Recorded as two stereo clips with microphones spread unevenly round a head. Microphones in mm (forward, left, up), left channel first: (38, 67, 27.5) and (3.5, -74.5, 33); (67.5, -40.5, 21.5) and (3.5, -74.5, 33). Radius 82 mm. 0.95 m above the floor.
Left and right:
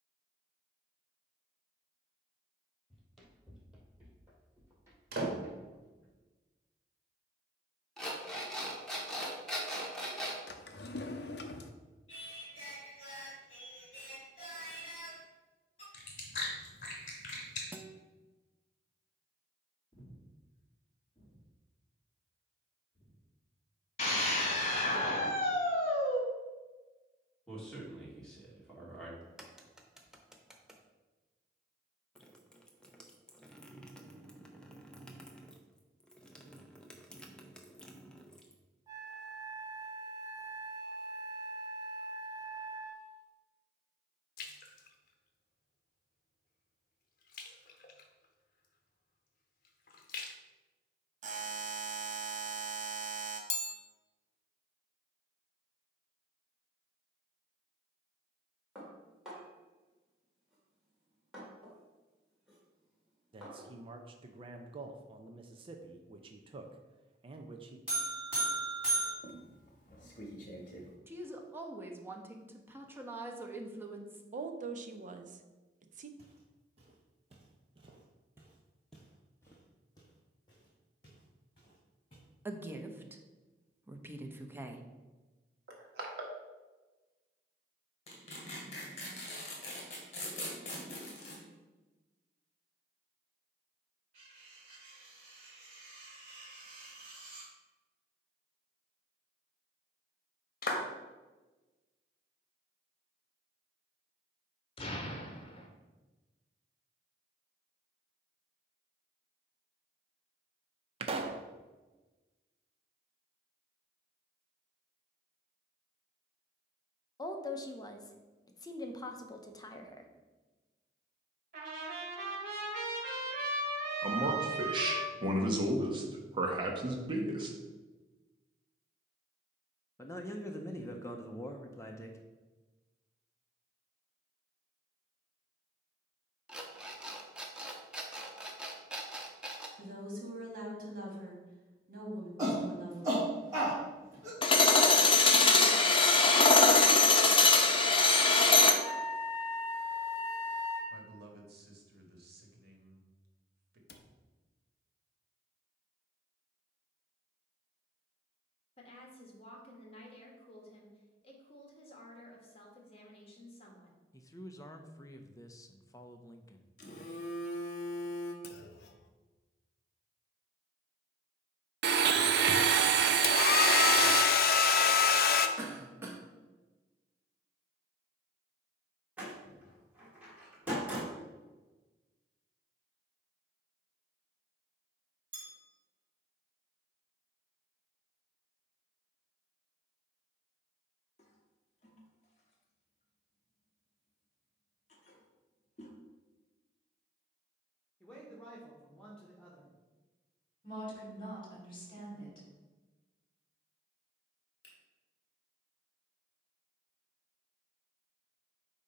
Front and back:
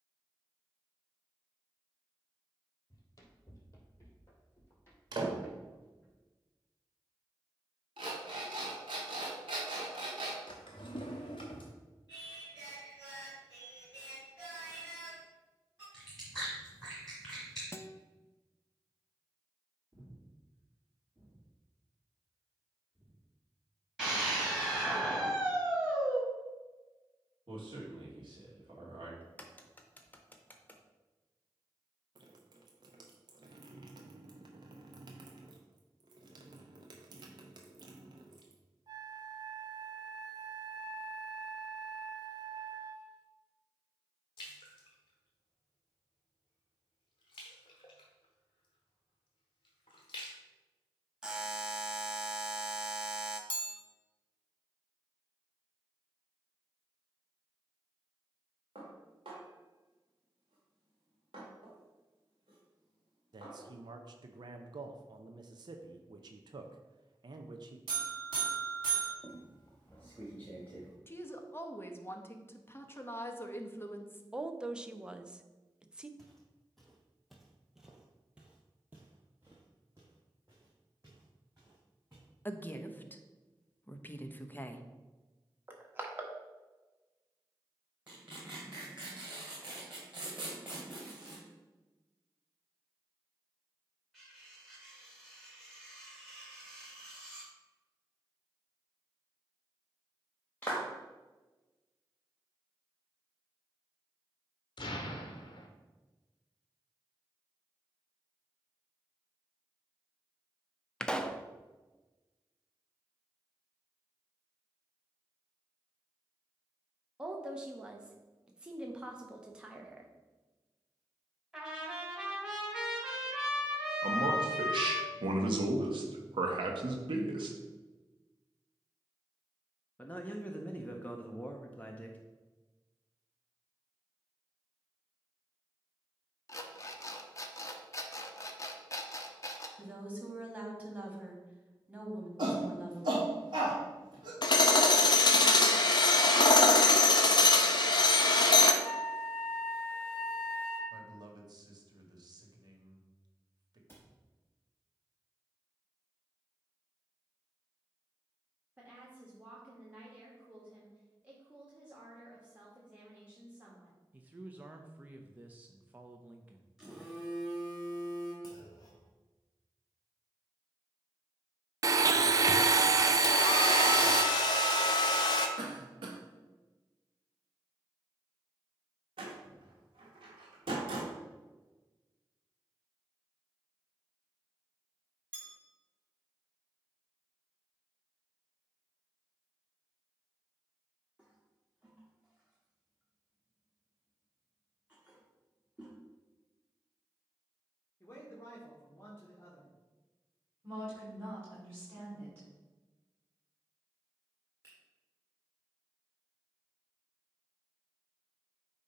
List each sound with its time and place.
2.9 s running footsteps: 10° right, 1.8 m; by 6.1 s 40° right, 3 m
5.1 s a door slam: 130° right, 1.4 m
8.0 s an alarm clock: 165° left, 1.2 m
10.5 s a drawer: 75° left, 0.6 m
12.1 s singing: 130° left, 3.5 m
15.9 s chewing: 120° left, 1.5 m
17.7 s a guitar: 25° right, 0.5 m
19.9 s breathing: 140° left, 1.7 m
24.0 s a scream: 120° left, 1.9 m
27.5 s a man speaking: 160° left, 1.8 m
29.2 s a crack: 25° right, 0.6 m
32.1 s dripping: 160° left, 0.6 m
38.9 s a flute: 165° right, 1.0 m
44.4 s a splash: 60° left, 0.8 m
51.2 s a buzzer: 70° right, 1.0 m
53.5 s a chime: 85° left, 0.8 m
58.8 s dishes clattering: 170° left, 1.9 m
63.3 s a man speaking: 155° right, 0.6 m
67.9 s a buzzer: 170° left, 3 m
69.2 s a squeak: 110° left, 1.0 m
71.1 s a woman speaking: 30° right, 1.0 m
74.3 s a woman speaking: 70° right, 0.7 m
76.2 s footsteps: 60° right, 2 m; by 82.2 s 135° left, 3.5 m
82.5 s a woman speaking: 30° right, 0.8 m
85.7 s crushing: 90° right, 1.2 m
88.1 s tearing paper: 130° left, 1.8 m
94.1 s cutlery clinking: 55° right, 3 m
100.6 s a clap: 100° left, 1.1 m
104.8 s an explosion: 25° left, 0.9 m
111.0 s a pop: 55° right, 0.5 m
117.2 s a woman speaking: 125° left, 0.7 m
121.5 s a trumpet: 70° right, 2 m
124.0 s a man speaking: 165° right, 1.1 m
130.0 s a man speaking: 30° left, 0.7 m
136.5 s an alarm clock: 20° right, 0.9 m
139.8 s a woman speaking: 80° right, 2 m
142.4 s a shout: 175° right, 1.5 m
144.4 s hammering: 20° left, 0.7 m
148.8 s a flute: 30° right, 2 m
150.9 s a man speaking: 125° right, 1.4 m
153.9 s a cupboard door: 100° left, 0.6 m
158.8 s a woman speaking: 130° left, 1.4 m
164.1 s a man speaking: 135° left, 0.6 m
166.8 s a phone buzzing: 120° left, 0.8 m
168.4 s a clunk: 80° left, 0.6 m
171.8 s a blender: 105° right, 0.6 m
173.2 s a hair dryer: 60° left, 0.5 m
175.6 s a cough: straight behind, 0.8 m
179.2 s a door slam: 175° left, 1.6 m
185.3 s a bell: 45° right, 3 m
191.2 s a toilet flushing: 125° left, 0.9 m
198.0 s a man speaking: 5° right, 1.2 m
200.6 s a woman speaking: 135° left, 2.5 m
204.6 s a finger snap: 135° left, 1.8 m